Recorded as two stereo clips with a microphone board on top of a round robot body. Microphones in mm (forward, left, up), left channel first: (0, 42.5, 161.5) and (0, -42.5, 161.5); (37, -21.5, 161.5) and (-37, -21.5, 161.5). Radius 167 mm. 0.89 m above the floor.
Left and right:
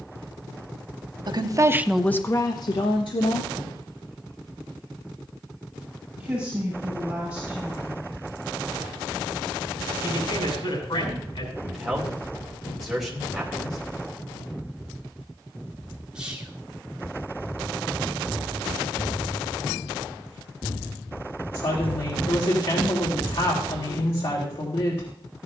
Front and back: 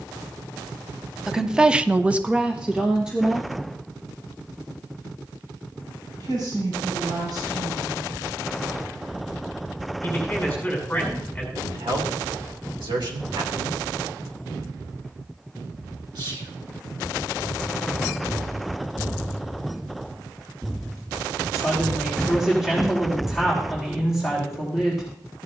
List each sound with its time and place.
1.3 s a woman speaking: 95° right, 1.1 m; by 3.8 s 100° left, 2.5 m
6.2 s a woman speaking: 165° right, 5.5 m
10.0 s a man speaking: 75° left, 6.5 m
11.5 s a man speaking: straight behind, 3 m
16.1 s whispering: 170° right, 4 m
21.5 s a woman speaking: 95° left, 3.5 m